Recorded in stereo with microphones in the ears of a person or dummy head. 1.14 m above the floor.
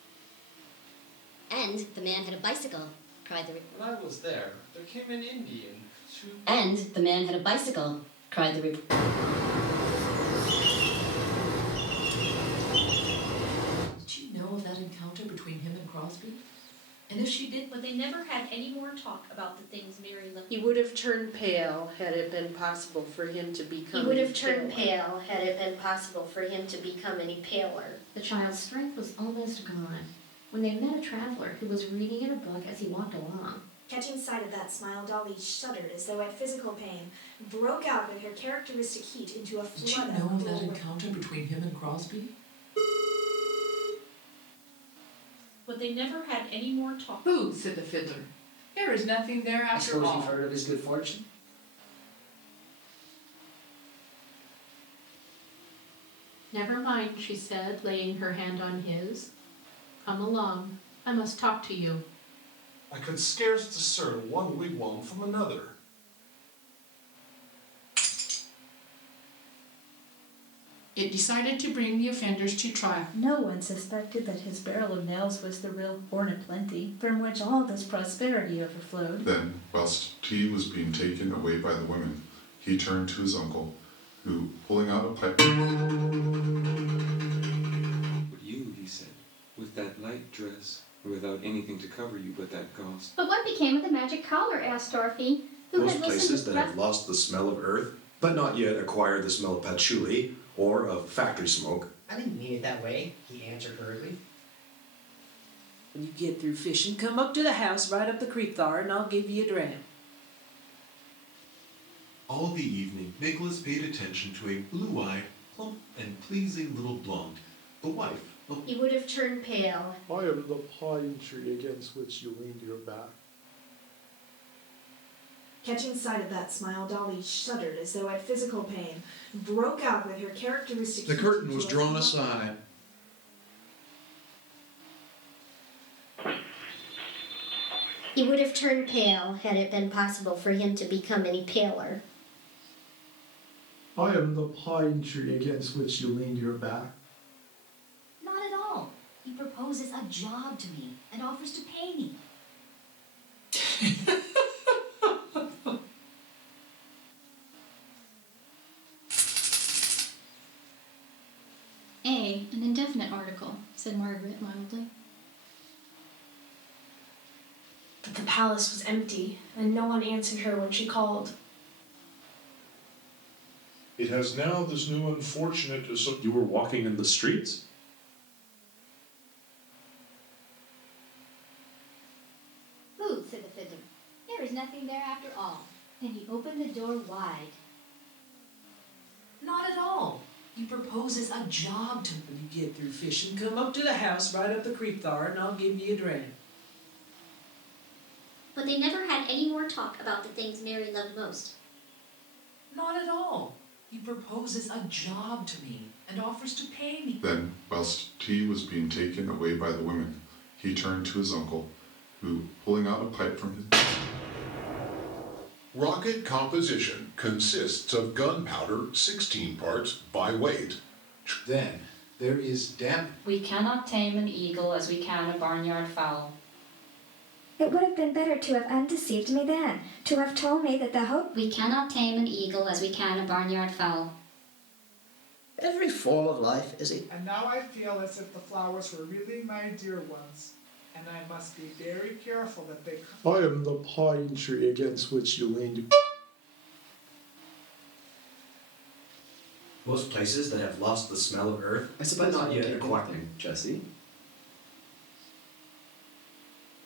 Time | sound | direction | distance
1.5 | a woman speaking | 35° left (ahead or behind) | 0.5 m
3.7 | a man speaking | 40° left (ahead or behind) | 2 m
6.5 | a woman speaking | centre (ahead or behind) | 1.8 m
8.9 | a bird | 35° left (ahead or behind) | 1.0 m
14.0 | a woman speaking | 45° left (ahead or behind) | 1.7 m
17.7 | a woman speaking | 10° left (ahead or behind) | 2 m
20.5 | a woman speaking | 20° right (ahead or behind) | 0.7 m
23.9 | a woman speaking | 20° left (ahead or behind) | 2.5 m
28.1 | a woman speaking | 60° left (ahead or behind) | 1.3 m
33.9 | a woman speaking | 45° left (ahead or behind) | 1.6 m
39.8 | a woman speaking | 50° left (ahead or behind) | 1.8 m
42.8 | a phone ringing | 30° left (ahead or behind) | 2.5 m
45.7 | a woman speaking | 25° left (ahead or behind) | 1.9 m
47.2 | a woman speaking | 45° left (ahead or behind) | 0.9 m
49.7 | a man speaking | 30° left (ahead or behind) | 2.5 m
56.5 | a woman speaking | 70° left (ahead or behind) | 1.3 m
62.9 | a man speaking | 15° left (ahead or behind) | 2 m
68.0 | keys jangling | 5° right (ahead or behind) | 2.5 m
71.0 | a woman speaking | 65° left (ahead or behind) | 0.8 m
73.1 | a woman speaking | 25° left (ahead or behind) | 0.8 m
79.2 | a man speaking | 55° left (ahead or behind) | 1.6 m
85.4 | a guitar | 50° left (ahead or behind) | 1.7 m
88.3 | a man speaking | 10° right (ahead or behind) | 2.5 m
93.2 | a woman speaking | 25° left (ahead or behind) | 1.9 m
95.8 | a man speaking | 15° right (ahead or behind) | 0.9 m
102.1 | a man speaking | 10° left (ahead or behind) | 1.9 m
106.0 | a woman speaking | 10° right (ahead or behind) | 0.5 m
112.3 | a man speaking | 30° left (ahead or behind) | 1.8 m
118.7 | a woman speaking | 25° left (ahead or behind) | 1.8 m
120.1 | a man speaking | 25° right (ahead or behind) | 0.6 m
125.6 | a woman speaking | 20° right (ahead or behind) | 1.4 m
131.1 | a man speaking | 50° left (ahead or behind) | 0.6 m
136.2 | a squeak | centre (ahead or behind) | 0.8 m
138.2 | a woman speaking | 85° left | 0.8 m
144.0 | a man speaking | 10° right (ahead or behind) | 1.9 m
148.2 | a woman speaking | 15° left (ahead or behind) | 1.7 m
153.5 | a giggle | 35° left (ahead or behind) | 1.8 m
159.1 | a rattle | 20° right (ahead or behind) | 0.7 m
162.0 | a woman speaking | 30° right (ahead or behind) | 0.5 m
168.0 | a woman speaking | 15° left (ahead or behind) | 2.5 m
174.0 | a man speaking | 20° left (ahead or behind) | 2.5 m
176.2 | a man speaking | 15° left (ahead or behind) | 0.7 m
183.0 | a woman speaking | 15° right (ahead or behind) | 1.9 m
189.4 | a woman speaking | 45° left (ahead or behind) | 1.6 m
192.3 | a woman speaking | 45° left (ahead or behind) | 1.5 m
198.6 | a woman speaking | 10° left (ahead or behind) | 1.2 m
202.7 | a woman speaking | 55° left (ahead or behind) | 1.7 m
207.2 | a man speaking | centre (ahead or behind) | 2.5 m
213.7 | an explosion | centre (ahead or behind) | 0.9 m
215.7 | a man speaking | 15° right (ahead or behind) | 0.9 m
221.4 | a man speaking | 35° left (ahead or behind) | 1.5 m
223.2 | a woman speaking | 10° left (ahead or behind) | 2.5 m
227.6 | a woman speaking | 10° right (ahead or behind) | 2 m
231.3 | a woman speaking | 30° right (ahead or behind) | 1.5 m
235.6 | a man speaking | 45° left (ahead or behind) | 0.5 m
237.1 | a woman speaking | 30° left (ahead or behind) | 1.4 m
243.2 | a man speaking | 20° right (ahead or behind) | 0.6 m
245.9 | a violin | 15° right (ahead or behind) | 1.0 m
249.8 | a man speaking | 35° left (ahead or behind) | 1.9 m
252.0 | a man speaking | 35° left (ahead or behind) | 1.0 m